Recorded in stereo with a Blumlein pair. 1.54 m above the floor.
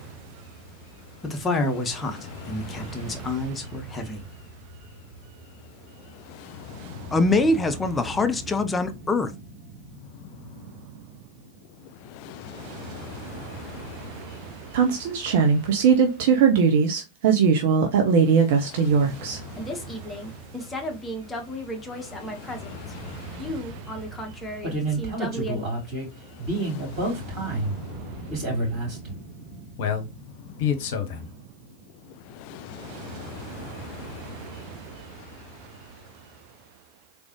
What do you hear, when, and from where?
1.2 s a man speaking: 20° left, 1.1 m
7.1 s a man speaking: 15° left, 0.6 m
14.7 s a woman speaking: 50° right, 0.6 m
19.6 s a woman speaking: 10° left, 1.4 m
24.6 s a man speaking: 35° right, 3 m
29.8 s a man speaking: 50° left, 1.1 m